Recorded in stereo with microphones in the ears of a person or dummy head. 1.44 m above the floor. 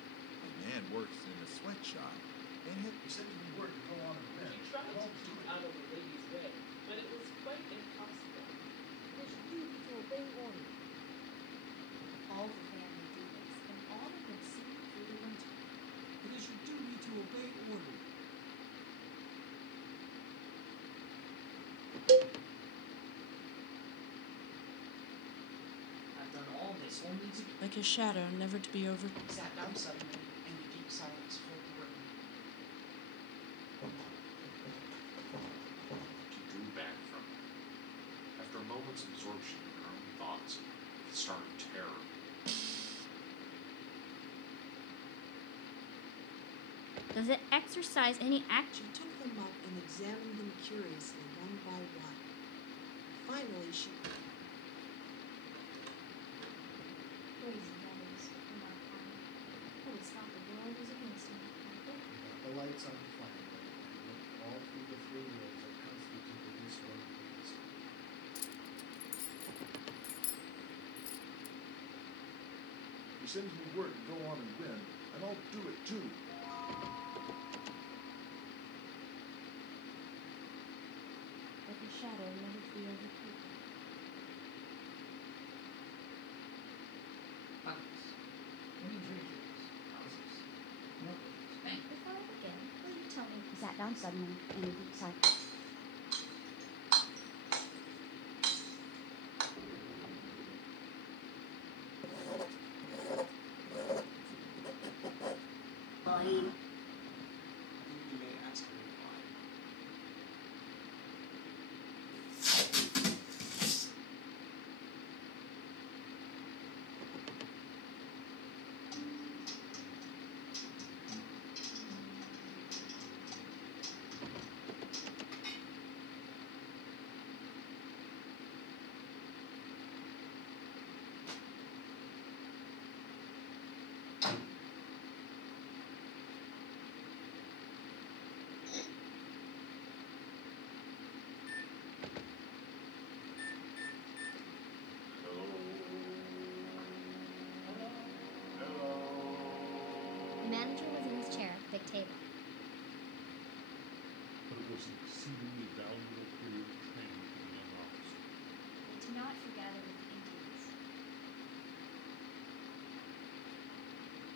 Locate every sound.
0.4 s a man speaking: 70° left (ahead or behind), 0.8 m
3.0 s a man speaking: 65° left (ahead or behind), 6.5 m
4.5 s a woman speaking: 35° left (ahead or behind), 5 m
9.1 s a man speaking: 10° left (ahead or behind), 0.8 m
12.3 s a woman speaking: 80° left, 2 m
16.2 s a man speaking: 85° right, 1.7 m
22.1 s a cowbell: 65° right (ahead or behind), 0.8 m
26.1 s a man speaking: 20° right (ahead or behind), 2.5 m
27.6 s a woman speaking: 70° left (ahead or behind), 0.6 m
29.2 s a woman speaking: centre (ahead or behind), 5 m
33.8 s a rattle: 35° left (ahead or behind), 3 m
36.3 s a man speaking: centre (ahead or behind), 4.5 m
42.5 s a snare drum: 60° right (ahead or behind), 0.8 m
47.1 s a woman speaking: 65° left (ahead or behind), 0.6 m
48.7 s a woman speaking: 50° left (ahead or behind), 1.6 m
54.0 s a sliding door: 85° right, 1.1 m
57.4 s a woman speaking: 40° left (ahead or behind), 2.5 m
62.1 s a man speaking: 25° left (ahead or behind), 5 m
68.3 s keys jangling: 55° left (ahead or behind), 0.6 m
73.2 s a man speaking: 5° right (ahead or behind), 2.5 m
76.3 s a chime: 70° left (ahead or behind), 2.5 m
81.7 s a woman speaking: 15° right (ahead or behind), 1.4 m
87.6 s a man speaking: 50° left (ahead or behind), 3 m
91.9 s a woman speaking: 55° right (ahead or behind), 1.5 m
93.5 s a woman speaking: 15° left (ahead or behind), 0.6 m
95.2 s hammering: 65° right (ahead or behind), 2.5 m
99.6 s a splash: centre (ahead or behind), 3 m
102.0 s writing: 20° left (ahead or behind), 0.5 m
106.1 s a toilet flushing: 75° left (ahead or behind), 1.4 m
107.8 s a man speaking: 60° left (ahead or behind), 3.5 m
112.1 s tape being pulled: 65° left (ahead or behind), 3.5 m
118.9 s a guitar: 60° left (ahead or behind), 6 m
125.3 s a clink: 65° left (ahead or behind), 6.5 m
131.3 s a gunshot: 15° left (ahead or behind), 3.5 m
134.2 s a door slam: 60° left (ahead or behind), 6 m
138.7 s writing: 65° left (ahead or behind), 1.0 m
141.3 s a microwave: 65° left (ahead or behind), 2.5 m
145.1 s singing: centre (ahead or behind), 3 m
150.4 s a woman speaking: 50° right (ahead or behind), 0.6 m
154.5 s a man speaking: 85° right, 1.1 m
158.9 s a woman speaking: 65° left (ahead or behind), 6 m